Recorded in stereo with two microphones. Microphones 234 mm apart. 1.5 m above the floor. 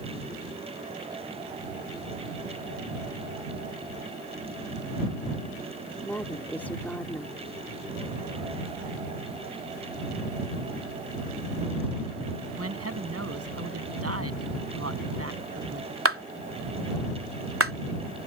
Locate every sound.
6.0 s a woman speaking: 5° left (ahead or behind)
12.6 s a man speaking: 90° right
16.1 s a clap: 70° right (ahead or behind)